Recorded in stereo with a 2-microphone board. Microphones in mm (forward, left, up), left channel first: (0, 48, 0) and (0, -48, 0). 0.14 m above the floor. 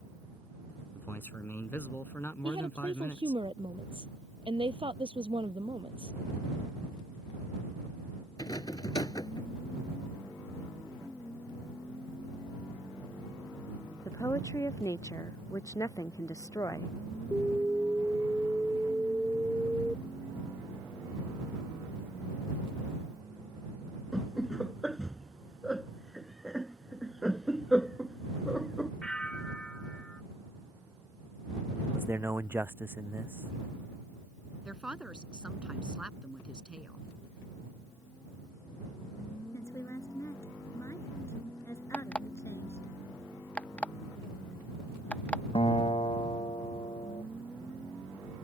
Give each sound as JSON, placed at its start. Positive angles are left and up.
{"t": 0.9, "sound": "a man speaking", "side_deg": 20}
{"t": 2.4, "sound": "a woman speaking", "side_deg": -60}
{"t": 8.4, "sound": "a rattle", "side_deg": 45}
{"t": 14.1, "sound": "a woman speaking", "side_deg": 35}
{"t": 17.3, "sound": "an alarm", "side_deg": -15}
{"t": 24.1, "sound": "laughter", "side_deg": 0}
{"t": 29.0, "sound": "a bell", "side_deg": 10}
{"t": 31.9, "sound": "a man speaking", "side_deg": -25}
{"t": 34.6, "sound": "a woman speaking", "side_deg": -10}
{"t": 39.5, "sound": "a woman speaking", "side_deg": 30}
{"t": 41.9, "sound": "an alarm clock", "side_deg": 10}
{"t": 45.5, "sound": "a guitar", "side_deg": 75}